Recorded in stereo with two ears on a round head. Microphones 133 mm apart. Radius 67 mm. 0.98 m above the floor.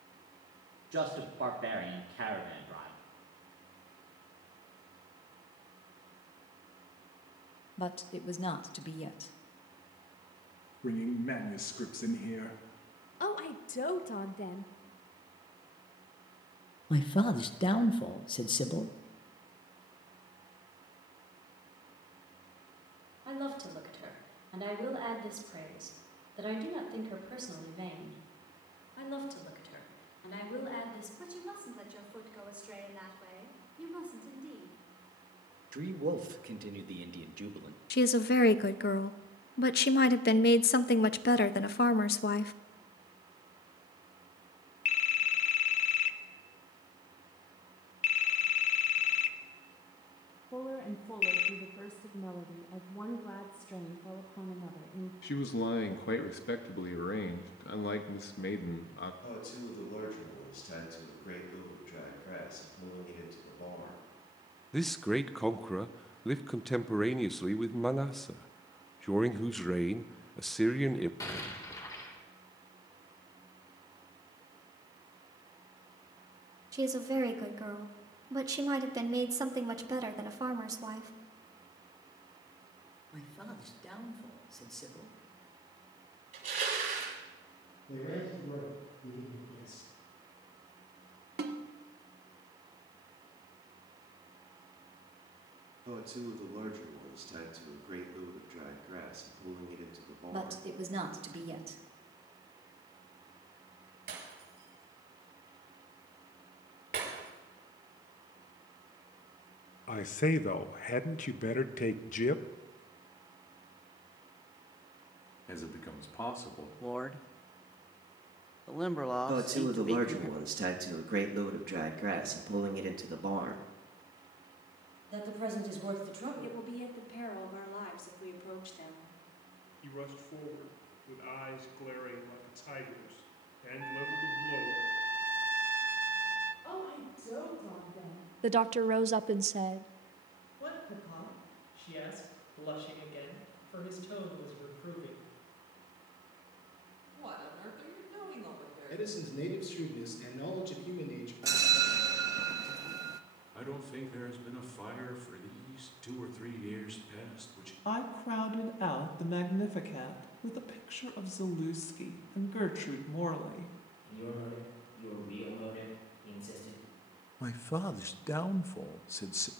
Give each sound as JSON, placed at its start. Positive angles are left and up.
{"t": 0.9, "sound": "a man speaking", "side_deg": -85, "distance_m": 1.6}
{"t": 7.8, "sound": "a woman speaking", "side_deg": 40, "distance_m": 1.0}
{"t": 10.8, "sound": "a man speaking", "side_deg": 65, "distance_m": 1.1}
{"t": 13.2, "sound": "a woman speaking", "side_deg": 55, "distance_m": 0.9}
{"t": 16.9, "sound": "a man speaking", "side_deg": 35, "distance_m": 0.6}
{"t": 23.2, "sound": "a woman speaking", "side_deg": -35, "distance_m": 5.5}
{"t": 29.0, "sound": "a woman speaking", "side_deg": 80, "distance_m": 3.0}
{"t": 31.2, "sound": "a woman speaking", "side_deg": -10, "distance_m": 4.0}
{"t": 35.7, "sound": "a man speaking", "side_deg": -60, "distance_m": 1.5}
{"t": 37.9, "sound": "a woman speaking", "side_deg": 70, "distance_m": 0.6}
{"t": 44.9, "sound": "a phone ringing", "side_deg": 45, "distance_m": 0.7}
{"t": 50.5, "sound": "a woman speaking", "side_deg": 10, "distance_m": 1.2}
{"t": 55.2, "sound": "a man speaking", "side_deg": 75, "distance_m": 0.8}
{"t": 59.2, "sound": "a man speaking", "side_deg": 65, "distance_m": 5.5}
{"t": 64.7, "sound": "a man speaking", "side_deg": 5, "distance_m": 0.5}
{"t": 71.2, "sound": "an explosion", "side_deg": 25, "distance_m": 1.9}
{"t": 76.7, "sound": "a woman speaking", "side_deg": -25, "distance_m": 1.3}
{"t": 83.1, "sound": "a man speaking", "side_deg": 5, "distance_m": 3.0}
{"t": 86.3, "sound": "crushing", "side_deg": -55, "distance_m": 8.5}
{"t": 87.9, "sound": "a man speaking", "side_deg": 50, "distance_m": 9.0}
{"t": 91.4, "sound": "a snare drum", "side_deg": -80, "distance_m": 1.6}
{"t": 95.8, "sound": "a man speaking", "side_deg": -40, "distance_m": 2.0}
{"t": 100.3, "sound": "a woman speaking", "side_deg": -40, "distance_m": 1.9}
{"t": 104.1, "sound": "breaking glass", "side_deg": -75, "distance_m": 8.0}
{"t": 109.9, "sound": "a man speaking", "side_deg": 55, "distance_m": 0.6}
{"t": 115.5, "sound": "a man speaking", "side_deg": 20, "distance_m": 1.7}
{"t": 116.8, "sound": "a man speaking", "side_deg": 5, "distance_m": 0.6}
{"t": 119.3, "sound": "a man speaking", "side_deg": -65, "distance_m": 1.5}
{"t": 125.1, "sound": "a woman speaking", "side_deg": -45, "distance_m": 6.0}
{"t": 126.4, "sound": "a woman speaking", "side_deg": 65, "distance_m": 2.5}
{"t": 129.8, "sound": "a man speaking", "side_deg": 65, "distance_m": 3.0}
{"t": 133.8, "sound": "a trumpet", "side_deg": -15, "distance_m": 0.5}
{"t": 136.6, "sound": "a woman speaking", "side_deg": 25, "distance_m": 5.0}
{"t": 138.4, "sound": "a woman speaking", "side_deg": -45, "distance_m": 0.5}
{"t": 140.6, "sound": "a woman speaking", "side_deg": 85, "distance_m": 5.5}
{"t": 147.1, "sound": "a woman speaking", "side_deg": -40, "distance_m": 6.5}
{"t": 148.9, "sound": "a man speaking", "side_deg": 75, "distance_m": 3.5}
{"t": 151.4, "sound": "a bell", "side_deg": -25, "distance_m": 0.6}
{"t": 153.5, "sound": "a man speaking", "side_deg": 5, "distance_m": 3.5}
{"t": 157.8, "sound": "a woman speaking", "side_deg": 45, "distance_m": 1.4}
{"t": 164.1, "sound": "a man speaking", "side_deg": 50, "distance_m": 10.0}
{"t": 167.4, "sound": "a man speaking", "side_deg": 20, "distance_m": 0.7}